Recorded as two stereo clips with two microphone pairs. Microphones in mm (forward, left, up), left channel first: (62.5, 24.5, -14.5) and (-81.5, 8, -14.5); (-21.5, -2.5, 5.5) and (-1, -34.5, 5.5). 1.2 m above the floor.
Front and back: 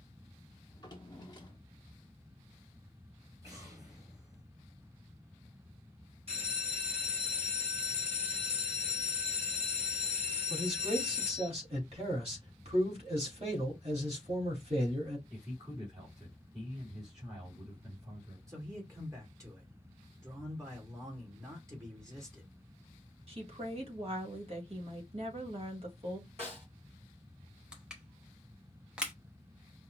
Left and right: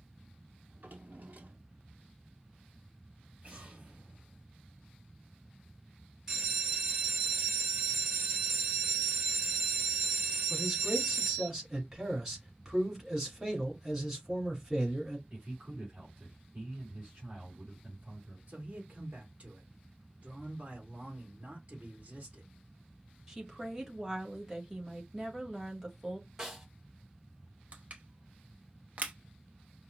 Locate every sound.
0.7 s a drawer: 45° right, 1.0 m
3.4 s an explosion: 110° right, 2.5 m
6.3 s a bell: 130° right, 3.5 m
10.5 s a man speaking: 130° right, 3 m
15.3 s a man speaking: 125° right, 2.5 m
18.5 s a man speaking: 105° right, 1.6 m
23.3 s a woman speaking: 130° right, 1.7 m
26.4 s a snare drum: 135° right, 4 m
27.7 s crushing: 90° right, 0.9 m